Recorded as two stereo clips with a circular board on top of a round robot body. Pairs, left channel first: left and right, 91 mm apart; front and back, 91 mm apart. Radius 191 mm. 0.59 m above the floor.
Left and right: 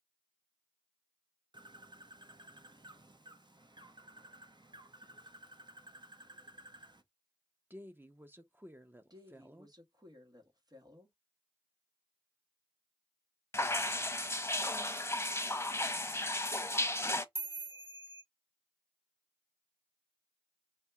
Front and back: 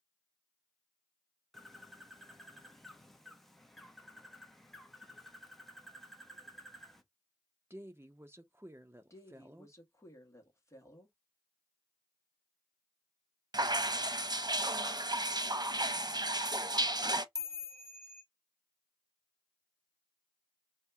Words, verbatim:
Davy was a queer little Davy fellow. was a queer little fellow.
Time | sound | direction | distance
1.5 | a bird | 85° right | 0.9 m
7.7 | a woman speaking | 140° right | 0.8 m
9.1 | a woman speaking | 50° right | 1.6 m
13.5 | dripping | 150° left | 0.8 m
17.4 | a chime | 40° right | 1.4 m